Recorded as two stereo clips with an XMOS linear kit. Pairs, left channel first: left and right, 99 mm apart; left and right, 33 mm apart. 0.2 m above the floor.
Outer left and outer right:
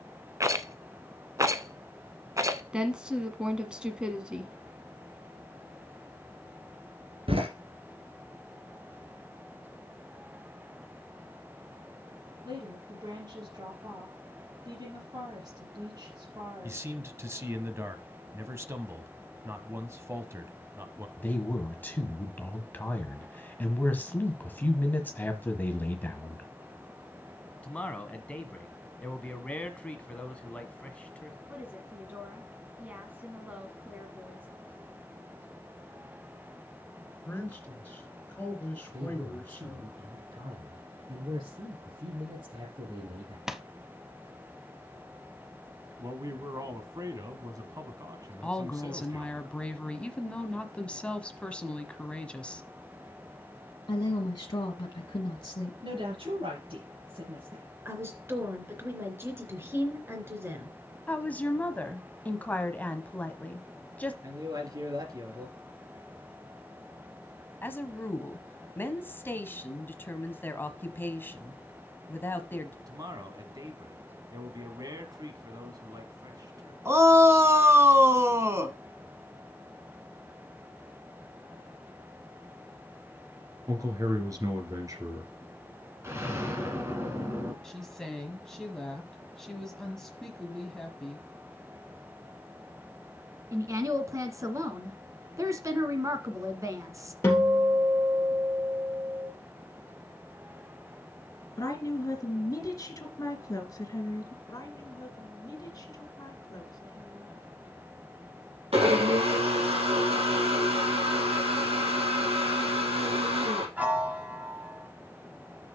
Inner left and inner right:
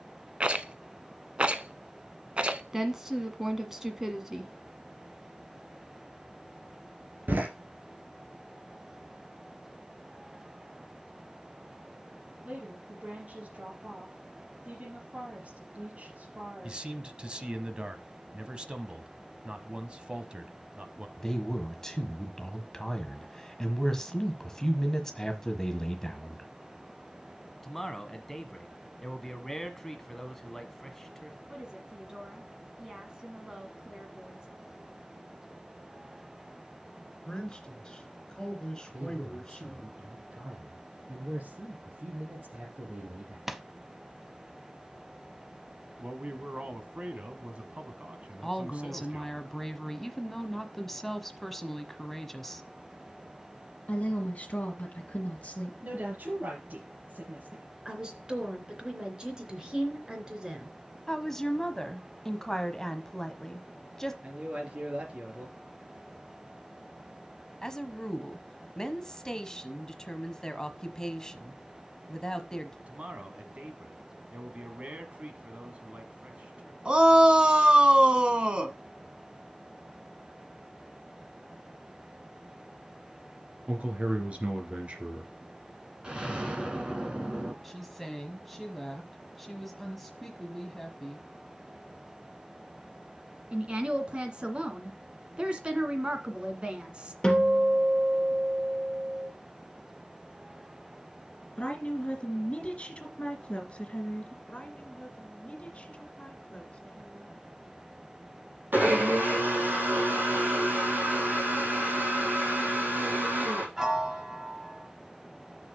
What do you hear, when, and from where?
0.4 s a rattle: 35° right (ahead or behind), 0.8 m
2.7 s a woman speaking: 10° right (ahead or behind), 1.5 m
7.3 s a door slam: 70° right (ahead or behind), 2 m
12.4 s a woman speaking: 40° right (ahead or behind), 4.5 m
16.6 s a man speaking: 25° right (ahead or behind), 1.0 m
21.2 s a man speaking: 20° left (ahead or behind), 1.5 m
27.6 s a man speaking: 15° left (ahead or behind), 1.5 m
31.5 s a woman speaking: 20° right (ahead or behind), 1.6 m
37.2 s a man speaking: 20° left (ahead or behind), 3 m
38.9 s a man speaking: 45° right (ahead or behind), 3.5 m
43.5 s a pop: 5° right (ahead or behind), 0.6 m
46.0 s a man speaking: 40° right (ahead or behind), 1.5 m
48.4 s a woman speaking: 10° left (ahead or behind), 1.1 m
53.9 s a woman speaking: 45° left (ahead or behind), 1.4 m
55.8 s a woman speaking: 55° right (ahead or behind), 4.5 m
57.9 s a woman speaking: 25° right (ahead or behind), 3 m
61.1 s a woman speaking: 15° left (ahead or behind), 1.2 m
64.2 s a man speaking: 40° right (ahead or behind), 3 m
67.6 s a woman speaking: 20° left (ahead or behind), 1.1 m
72.9 s a man speaking: 40° right (ahead or behind), 1.5 m
76.8 s a shout: 25° right (ahead or behind), 1.3 m
83.7 s a man speaking: 35° right (ahead or behind), 2.5 m
86.0 s an explosion: 25° right (ahead or behind), 2.5 m
87.6 s a woman speaking: 5° left (ahead or behind), 1.3 m
93.5 s a woman speaking: 35° right (ahead or behind), 1.8 m
97.2 s a guitar: 25° left (ahead or behind), 3 m
101.6 s a woman speaking: 35° left (ahead or behind), 2.5 m
104.5 s a woman speaking: 35° left (ahead or behind), 2.5 m
108.7 s a blender: 80° right, 4 m
113.8 s a piano: 15° right (ahead or behind), 1.7 m